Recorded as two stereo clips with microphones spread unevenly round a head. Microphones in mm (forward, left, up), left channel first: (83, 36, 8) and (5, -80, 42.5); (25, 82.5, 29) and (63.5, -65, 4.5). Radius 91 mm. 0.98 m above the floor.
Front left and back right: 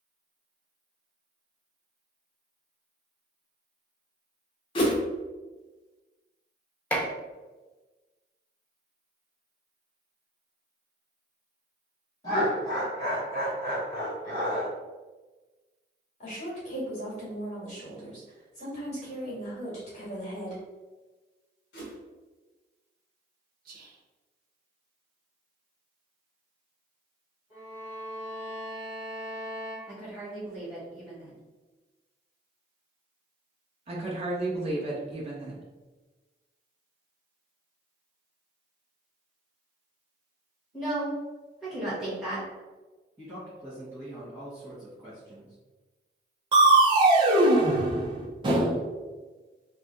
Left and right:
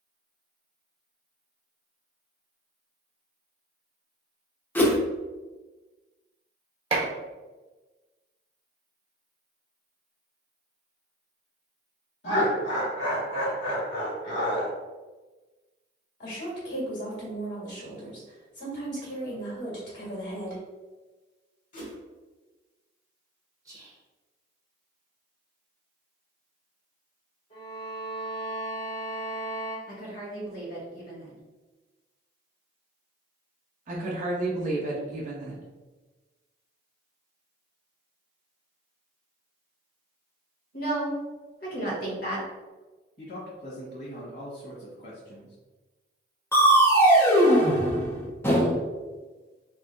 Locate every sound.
4.8 s a whoosh: 90° left, 0.5 m
6.9 s dishes clattering: 20° right, 0.9 m
12.2 s laughter: 120° left, 1.9 m
16.2 s a woman speaking: 100° left, 1.9 m
21.7 s a whoosh: 85° left, 1.3 m
23.6 s whispering: 140° right, 1.0 m
27.5 s a violin: 155° left, 1.4 m
29.9 s a woman speaking: 145° left, 1.6 m
33.9 s a woman speaking: 75° right, 1.0 m
40.7 s a woman speaking: 140° left, 1.5 m
43.2 s a man speaking: 150° left, 1.7 m
46.5 s crushing: 175° right, 0.7 m